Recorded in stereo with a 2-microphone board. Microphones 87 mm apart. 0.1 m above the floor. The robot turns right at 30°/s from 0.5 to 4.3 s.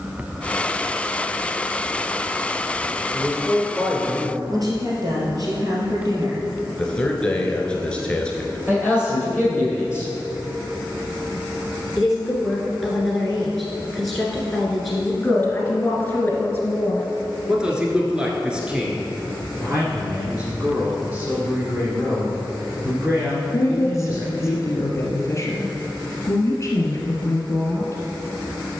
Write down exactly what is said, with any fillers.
When she had done, she cut out her dinner. The third day after this task, I asked him to give me these. It is the work of another age, constructed by the genie. Good, I can walk through it once more. What does he look like, this king? Behind him is a girl in a silvery gray robe. With Graham, her face is completely artificial. Will you change before you go out?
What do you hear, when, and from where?
3.1 s a man speaking: 45° right, 1.4 m; by 4.4 s 10° right, 1.4 m
4.5 s a woman speaking: 45° right (ahead or behind), 2.5 m
6.8 s a man speaking: 10° left (ahead or behind), 1.2 m
8.7 s a man speaking: 10° right (ahead or behind), 1.9 m
12.0 s a woman speaking: centre (ahead or behind), 1.3 m
15.2 s a woman speaking: 20° left (ahead or behind), 1.7 m
17.5 s a man speaking: 10° right (ahead or behind), 1.2 m
19.6 s a man speaking: 20° right (ahead or behind), 2.0 m
23.5 s a woman speaking: 30° left (ahead or behind), 1.7 m